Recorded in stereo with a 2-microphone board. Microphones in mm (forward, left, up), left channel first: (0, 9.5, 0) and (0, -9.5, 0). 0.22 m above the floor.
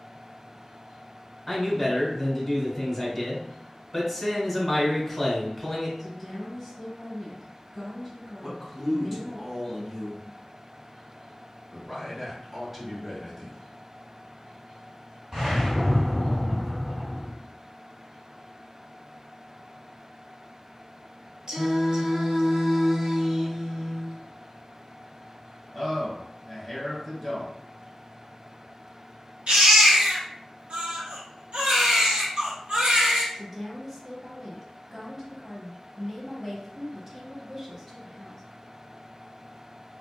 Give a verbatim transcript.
I knew better than to do the things I did, but sin is a miry clay, pulling it down the slope on you. What clue to all of you? The riot act ought to be read, I think. Time. Oh, the hair of the dog. Down the slope I went, got into the garden, and made my way through the tangled bushes to the house.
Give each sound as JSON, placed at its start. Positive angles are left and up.
{"t": 1.5, "sound": "a man speaking", "side_deg": -5, "distance_m": 1.1}
{"t": 6.0, "sound": "a woman speaking", "side_deg": -5, "distance_m": 1.0}
{"t": 8.4, "sound": "a man speaking", "side_deg": -5, "distance_m": 1.1}
{"t": 11.7, "sound": "a man speaking", "side_deg": -5, "distance_m": 1.4}
{"t": 15.3, "sound": "a whoosh", "side_deg": -40, "distance_m": 2.0}
{"t": 21.5, "sound": "singing", "side_deg": -30, "distance_m": 0.6}
{"t": 25.7, "sound": "a man speaking", "side_deg": 15, "distance_m": 1.5}
{"t": 29.5, "sound": "a baby crying", "side_deg": -65, "distance_m": 1.0}
{"t": 33.3, "sound": "a woman speaking", "side_deg": -10, "distance_m": 1.0}